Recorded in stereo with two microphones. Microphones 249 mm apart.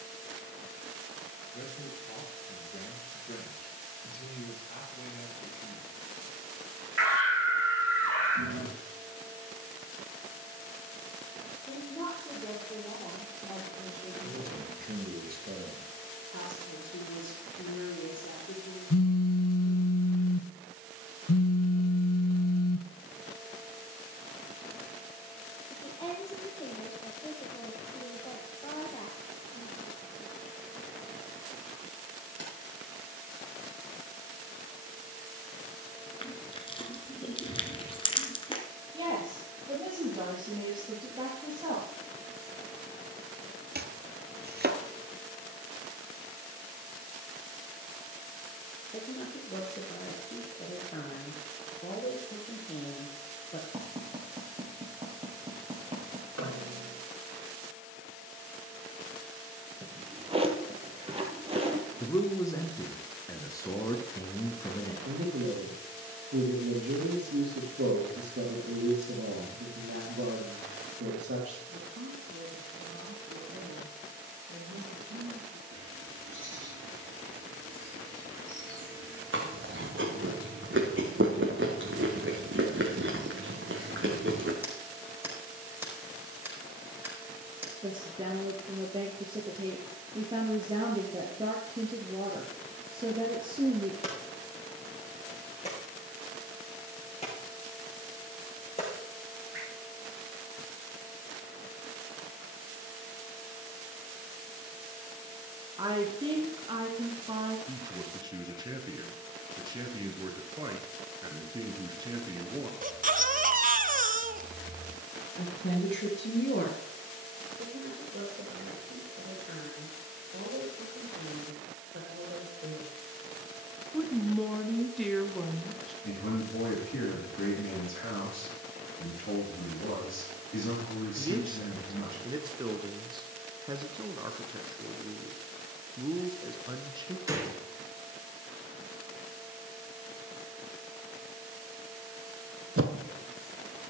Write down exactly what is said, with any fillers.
Rest move top from branch to branch. Continue halfway out the tree. It's not so dead for long, like the shaking. Trimmed with a sparrow. Possibly he was furious after he Darcy may have slipped it back herself. Picking up the books about a piece at a time, always open hand, but the room was empty, and the sword aimed from an individual. Through the luxurious use of bows discovered earliest of all within that garden, where such As downward from the bank precipitate, we found resounding that dark-tinted water, so that it soon reached. I think I can find. Each was to choose a champion. The champions were to fight, and the king whose champion won. I planned a trip to New York. Picking up the books about a piece at a time, always open hand, but always big. Good morning, dear ones. And when the boy appeared at the great man's house and told who he was, his uncle received him as much in its buildings has its own architectural rules. Rules as unchangeable.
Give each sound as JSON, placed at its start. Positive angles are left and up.
{"t": 1.5, "sound": "a man speaking", "side_deg": 40, "distance_m": 3.0}
{"t": 7.0, "sound": "a scream", "side_deg": -80, "distance_m": 6.0}
{"t": 11.7, "sound": "a woman speaking", "side_deg": 15, "distance_m": 7.0}
{"t": 14.2, "sound": "a man speaking", "side_deg": -40, "distance_m": 2.5}
{"t": 16.3, "sound": "a woman speaking", "side_deg": 80, "distance_m": 5.0}
{"t": 18.9, "sound": "a phone buzzing", "side_deg": 75, "distance_m": 0.8}
{"t": 25.7, "sound": "a woman speaking", "side_deg": 25, "distance_m": 4.0}
{"t": 32.4, "sound": "crumpling", "side_deg": -45, "distance_m": 3.0}
{"t": 36.2, "sound": "crushing", "side_deg": 20, "distance_m": 1.2}
{"t": 38.9, "sound": "a woman speaking", "side_deg": -20, "distance_m": 6.5}
{"t": 43.8, "sound": "chopping", "side_deg": -40, "distance_m": 1.1}
{"t": 48.9, "sound": "a woman speaking", "side_deg": 25, "distance_m": 3.0}
{"t": 53.7, "sound": "tapping", "side_deg": -25, "distance_m": 2.5}
{"t": 56.4, "sound": "a snare drum", "side_deg": -75, "distance_m": 8.0}
{"t": 59.8, "sound": "a drawer", "side_deg": -25, "distance_m": 1.7}
{"t": 62.0, "sound": "a man speaking", "side_deg": 15, "distance_m": 1.5}
{"t": 65.0, "sound": "a man speaking", "side_deg": -65, "distance_m": 4.5}
{"t": 71.7, "sound": "a woman speaking", "side_deg": -65, "distance_m": 4.5}
{"t": 75.7, "sound": "a bird", "side_deg": -65, "distance_m": 7.5}
{"t": 79.3, "sound": "chewing", "side_deg": -50, "distance_m": 2.5}
{"t": 84.6, "sound": "scissors", "side_deg": -10, "distance_m": 5.0}
{"t": 87.8, "sound": "a woman speaking", "side_deg": -20, "distance_m": 2.0}
{"t": 94.0, "sound": "hammering", "side_deg": 25, "distance_m": 3.5}
{"t": 99.5, "sound": "dripping", "side_deg": -65, "distance_m": 5.0}
{"t": 105.8, "sound": "a woman speaking", "side_deg": -20, "distance_m": 1.5}
{"t": 107.7, "sound": "a man speaking", "side_deg": -15, "distance_m": 1.7}
{"t": 112.8, "sound": "a baby crying", "side_deg": -35, "distance_m": 0.5}
{"t": 115.4, "sound": "a woman speaking", "side_deg": 45, "distance_m": 2.5}
{"t": 117.6, "sound": "a woman speaking", "side_deg": -55, "distance_m": 4.5}
{"t": 123.9, "sound": "a woman speaking", "side_deg": 0, "distance_m": 1.4}
{"t": 126.0, "sound": "a man speaking", "side_deg": 50, "distance_m": 5.5}
{"t": 131.2, "sound": "a man speaking", "side_deg": -20, "distance_m": 1.2}
{"t": 137.3, "sound": "a gunshot", "side_deg": -15, "distance_m": 1.8}
{"t": 142.8, "sound": "a whoosh", "side_deg": -65, "distance_m": 1.4}